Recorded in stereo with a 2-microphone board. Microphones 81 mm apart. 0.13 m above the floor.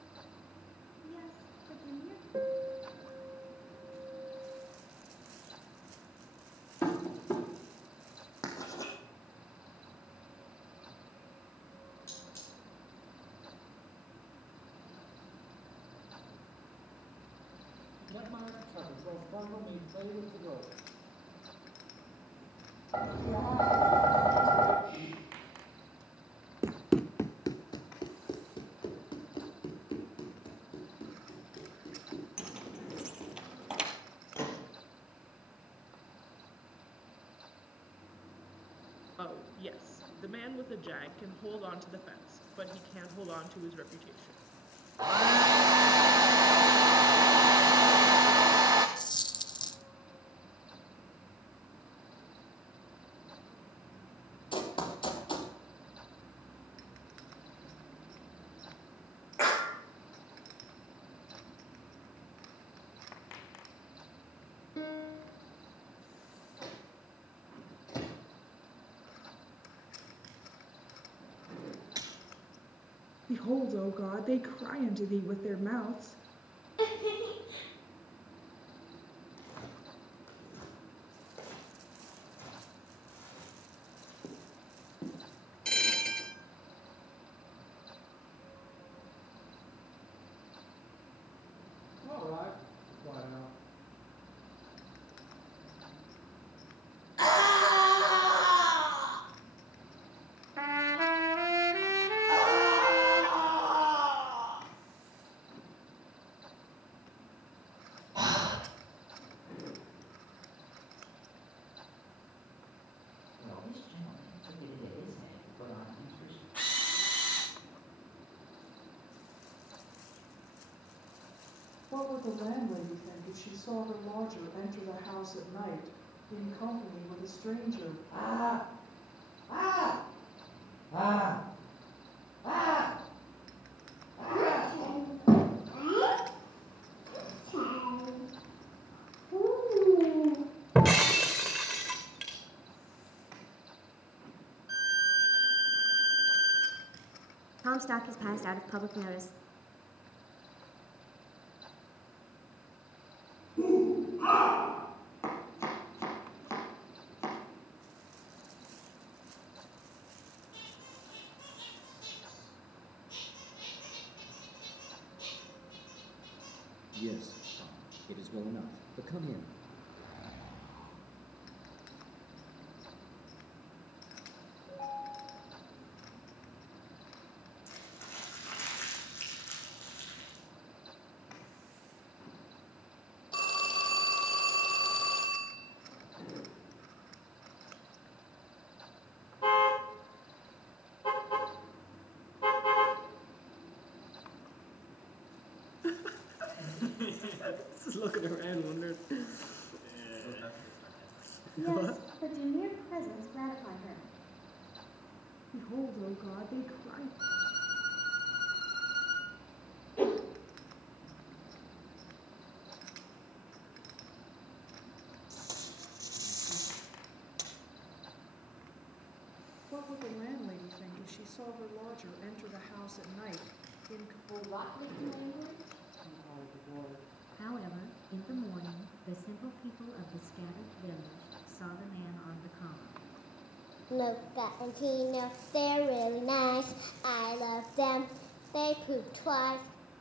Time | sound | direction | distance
1.0 | a woman speaking | centre (ahead or behind) | 1.7 m
2.3 | a piano | 45° right (ahead or behind) | 0.9 m
6.8 | tapping | 35° left (ahead or behind) | 8 m
8.4 | writing | 40° left (ahead or behind) | 3.5 m
12.1 | cutlery clinking | 30° left (ahead or behind) | 7 m
18.0 | a man speaking | 50° right (ahead or behind) | 4.5 m
22.9 | tapping | 45° left (ahead or behind) | 3.5 m
24.8 | whispering | 75° left (ahead or behind) | 5 m
26.6 | running footsteps | 40° right (ahead or behind) | 0.5 m
32.4 | keys jangling | 10° right (ahead or behind) | 2.5 m
34.4 | a gunshot | 30° left (ahead or behind) | 4 m
39.2 | a woman speaking | 5° left (ahead or behind) | 1.3 m
45.0 | a hair dryer | 45° right (ahead or behind) | 2.0 m
49.0 | a dropped coin | 65° left (ahead or behind) | 0.5 m
54.5 | running footsteps | 85° left | 3.5 m
59.4 | a clap | 35° left (ahead or behind) | 9.5 m
64.8 | a piano | 45° left (ahead or behind) | 2.5 m
66.6 | a microwave | 45° left (ahead or behind) | 4.5 m
72.0 | a splash | 45° right (ahead or behind) | 2 m
73.3 | a woman speaking | 5° left (ahead or behind) | 1.7 m
76.8 | a giggle | 65° left (ahead or behind) | 3 m
79.4 | tearing paper | 25° left (ahead or behind) | 4.5 m
84.2 | footsteps | 85° left | 3.5 m
85.7 | a bell | 10° left (ahead or behind) | 1.2 m
92.0 | a man speaking | 30° left (ahead or behind) | 2.5 m
97.2 | a scream | 50° left (ahead or behind) | 3 m
100.6 | a trumpet | 40° right (ahead or behind) | 1.3 m
102.3 | a scream | 35° right (ahead or behind) | 5 m
108.2 | breathing | 55° right (ahead or behind) | 3 m
113.4 | a man speaking | 70° left (ahead or behind) | 9.5 m
116.5 | a drill | 20° left (ahead or behind) | 6.5 m
121.9 | a woman speaking | 45° left (ahead or behind) | 6.5 m
128.1 | a scream | 75° left (ahead or behind) | 7 m
134.3 | a child speaking | 75° left (ahead or behind) | 4 m
140.8 | breaking glass | 5° left (ahead or behind) | 3.5 m
144.7 | a violin | 45° right (ahead or behind) | 1.1 m
147.6 | a woman speaking | 30° right (ahead or behind) | 1.3 m
153.6 | a shout | 20° left (ahead or behind) | 7.5 m
155.2 | chopping | 30° left (ahead or behind) | 4 m
160.5 | a squeak | 65° left (ahead or behind) | 6.5 m
166.9 | a man speaking | 50° right (ahead or behind) | 2 m
169.7 | a zipper | 80° left | 5 m
174.7 | a ringtone | 75° left (ahead or behind) | 9.5 m
177.7 | crumpling | 30° left (ahead or behind) | 6 m
183.3 | a phone ringing | 75° left (ahead or behind) | 3 m
189.4 | a car horn | 85° left | 8.5 m
195.8 | laughter | 30° left (ahead or behind) | 1.2 m
201.6 | a woman speaking | 30° left (ahead or behind) | 6.5 m
205.5 | a woman speaking | 30° left (ahead or behind) | 1.8 m
207.2 | a violin | 65° right (ahead or behind) | 4 m
210.0 | a whoosh | 20° left (ahead or behind) | 3 m
215.3 | tape being pulled | 45° right (ahead or behind) | 3.5 m
219.7 | a woman speaking | 5° left (ahead or behind) | 2 m
224.3 | a woman speaking | 50° left (ahead or behind) | 4.5 m
227.4 | a woman speaking | 25° left (ahead or behind) | 1.6 m
233.9 | singing | 85° left | 1.1 m